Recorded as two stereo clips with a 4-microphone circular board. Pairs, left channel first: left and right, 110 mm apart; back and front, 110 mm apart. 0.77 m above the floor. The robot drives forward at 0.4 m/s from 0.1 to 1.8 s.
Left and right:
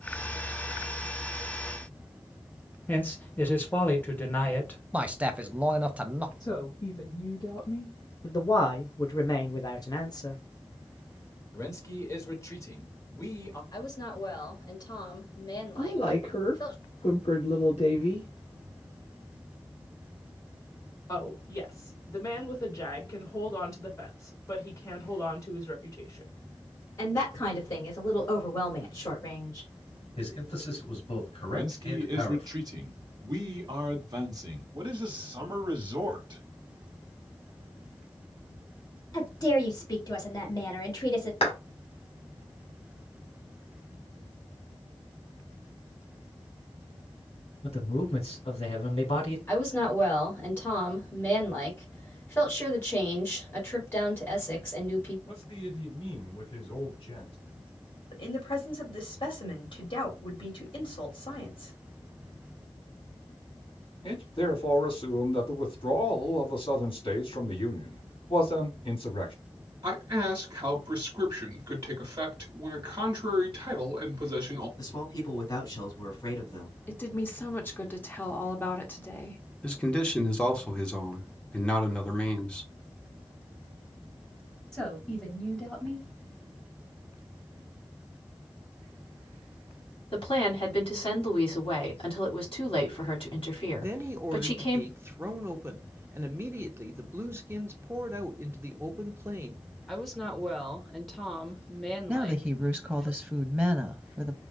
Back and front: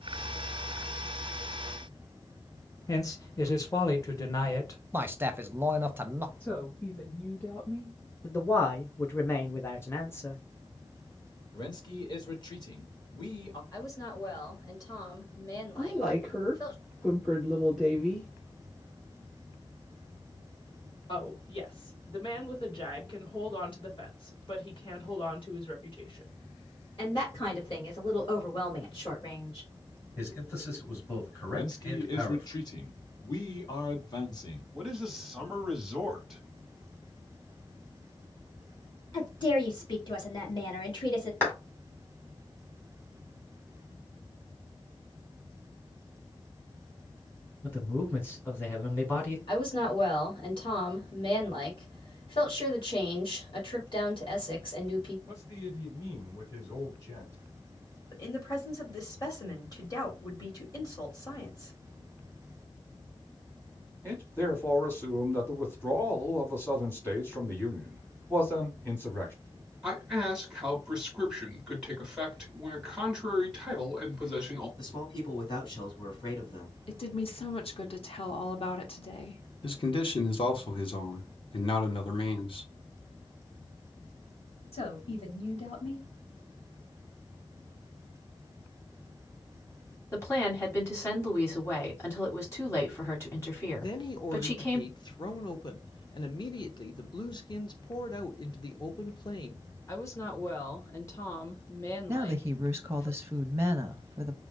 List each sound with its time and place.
2.9 s a man speaking: 155° left, 0.8 m
4.9 s a man speaking: 35° right, 0.5 m
6.4 s a woman speaking: 115° left, 1.1 m
8.2 s a man speaking: 125° left, 0.6 m
11.5 s a man speaking: 145° left, 1.3 m
13.7 s a woman speaking: 135° left, 1.3 m
15.8 s a woman speaking: 100° left, 2.5 m
21.1 s a woman speaking: 145° left, 1.9 m
27.0 s a woman speaking: 140° left, 2 m
30.2 s a man speaking: 120° left, 2.5 m
31.5 s a man speaking: 135° right, 1.1 m
34.7 s a man speaking: 85° right, 1.3 m
39.1 s a woman speaking: 140° left, 1.6 m
41.4 s a clap: 110° left, 2 m
47.6 s a man speaking: 110° left, 2.5 m
49.5 s a woman speaking: 155° left, 1.8 m
55.3 s a man speaking: 125° left, 2.5 m
58.1 s a woman speaking: 130° left, 1.9 m
64.0 s a man speaking: 115° left, 2 m
69.8 s a man speaking: 90° right, 1.3 m
74.8 s a man speaking: 145° left, 2.5 m
76.9 s a woman speaking: 160° left, 0.9 m
79.6 s a man speaking: 170° left, 0.9 m
84.7 s a woman speaking: 170° left, 1.6 m
90.1 s a woman speaking: 120° left, 2 m
93.8 s a woman speaking: 150° right, 0.7 m
99.9 s a woman speaking: straight behind, 0.8 m
102.1 s a woman speaking: 35° right, 0.5 m